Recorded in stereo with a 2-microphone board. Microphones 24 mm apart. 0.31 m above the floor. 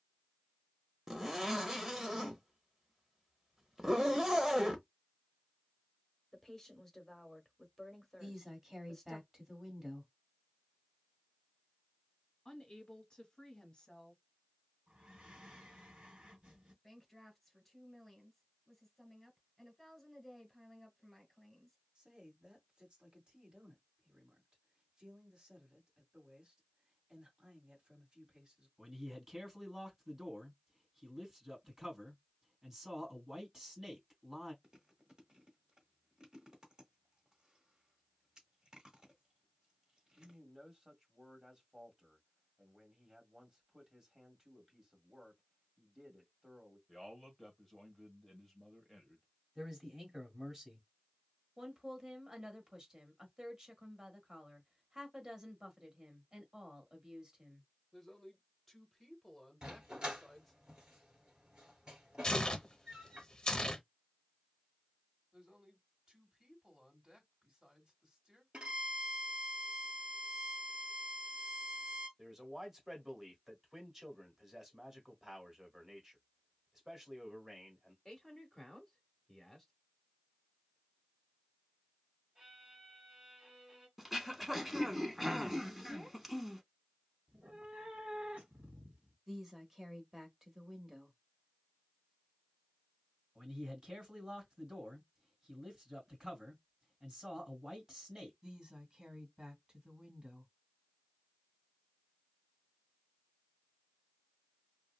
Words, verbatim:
The patient was devoured with burning thirst. These I carried back to the window. Unable to free himself. Bank drafts for two millions was his summing up, and a thousand a day piling up from my claims. Say, that fits like a tea, don't it? He remarked, feeling the set of it at the waist and eyeing it from a few paces. When he had carefully locked the door, he lifted up the cover and saw a white snake lying. He knew no such word as falter, and when he had once put his hand to a piece of work, he did it thoroughly. They all looked up as Oeyvind and his mother entered. There is the anchor of mercy. One pulled him, another pushed him, a third shook him by the collar, half a dozen buffeted him, and all abused him. There's only two people on deck besides... There's only two people on deck besides the steer... There is a widespread belief that twin children possess magical powers over nature, especially over rain and... Eight hundred crowns? He asked. These I carried back to the window. When he had carefully locked the door, he lifted up the cover and saw a white snake. These I carried back to the window.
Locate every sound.
1.1 s a zipper: 20° right (ahead or behind), 0.8 m
6.3 s a woman speaking: 15° left (ahead or behind), 0.9 m
8.2 s a woman speaking: 20° right (ahead or behind), 1.4 m
12.4 s a woman speaking: 25° left (ahead or behind), 1.0 m
14.9 s breathing: 55° right (ahead or behind), 1.4 m
16.8 s a woman speaking: 5° left (ahead or behind), 1.8 m
21.9 s a man speaking: 35° right (ahead or behind), 1.7 m
28.8 s a man speaking: 30° right (ahead or behind), 2 m
34.6 s chewing: 30° right (ahead or behind), 1.2 m
40.2 s a man speaking: 25° right (ahead or behind), 1.4 m
46.9 s a man speaking: centre (ahead or behind), 1.4 m
49.5 s a man speaking: 20° right (ahead or behind), 1.5 m
51.6 s a woman speaking: 30° right (ahead or behind), 1.1 m
57.9 s a woman speaking: 5° left (ahead or behind), 0.9 m
59.6 s a dog barking: 40° right (ahead or behind), 1.6 m
62.2 s tearing paper: 35° left (ahead or behind), 0.7 m
65.3 s a woman speaking: 35° right (ahead or behind), 2 m
68.5 s a violin: 60° right (ahead or behind), 0.9 m
72.2 s a man speaking: 15° right (ahead or behind), 1.4 m
78.0 s a man speaking: centre (ahead or behind), 1.0 m
82.3 s a violin: 25° right (ahead or behind), 2 m
84.0 s throat clearing: 10° right (ahead or behind), 0.6 m
87.3 s a cat meowing: 70° right (ahead or behind), 1.2 m
89.3 s a woman speaking: 20° right (ahead or behind), 0.8 m
93.3 s a man speaking: 35° right (ahead or behind), 2 m
98.4 s a woman speaking: 35° right (ahead or behind), 1.6 m